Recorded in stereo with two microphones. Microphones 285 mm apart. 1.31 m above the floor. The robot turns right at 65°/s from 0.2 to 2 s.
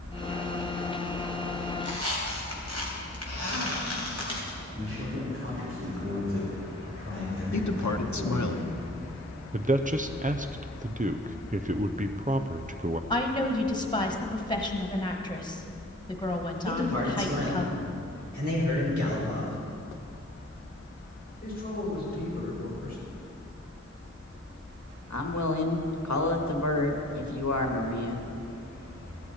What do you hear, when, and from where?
1.8 s a squeak: 50° right (ahead or behind), 3 m; by 4.6 s 65° right (ahead or behind), 3 m
4.8 s a man speaking: 50° right (ahead or behind), 5 m
7.5 s a man speaking: 80° left, 0.9 m
9.5 s a man speaking: 30° right (ahead or behind), 0.5 m
13.1 s a woman speaking: 15° left (ahead or behind), 1.3 m
16.6 s a man speaking: 85° right, 4 m
21.4 s a man speaking: 35° left (ahead or behind), 5 m
25.1 s a man speaking: 75° left (ahead or behind), 1.5 m